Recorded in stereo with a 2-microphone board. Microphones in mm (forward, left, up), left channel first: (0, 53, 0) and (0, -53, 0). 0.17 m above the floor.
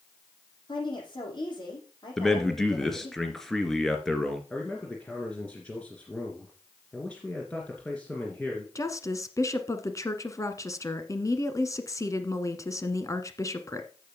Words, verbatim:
Finding it so easy, I the men who do this drink freely at their own. I remember the counters in Sir Joseph's room. I wish we had thought to place them in here. Justus, Bishop of the Church of Rochester, immediately succeeded Mellitus in the archbishopric.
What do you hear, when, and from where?
0.7 s a woman speaking: 45° left (ahead or behind), 6.5 m
2.2 s a man speaking: centre (ahead or behind), 2 m
4.5 s a man speaking: 10° left (ahead or behind), 2.5 m
8.8 s a woman speaking: 30° left (ahead or behind), 1.4 m